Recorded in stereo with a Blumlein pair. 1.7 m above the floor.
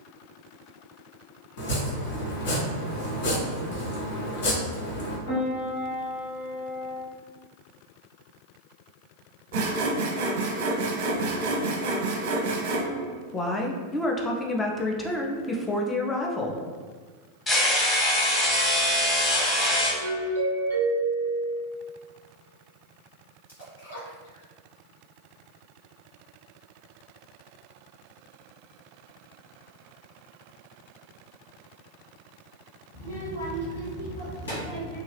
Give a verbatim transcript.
Why, you are talking about the return before the arrival.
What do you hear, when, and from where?
1.6 s chopping: 55° left, 1.1 m
5.3 s a piano: 50° left, 1.4 m
9.5 s sawing: 50° right, 0.6 m
13.3 s a woman speaking: 15° left, 0.6 m
17.5 s hammering: 20° left, 1.2 m
20.0 s a doorbell: 70° left, 1.3 m
23.5 s a splash: 70° left, 1.4 m
32.9 s a child speaking: 65° left, 2.0 m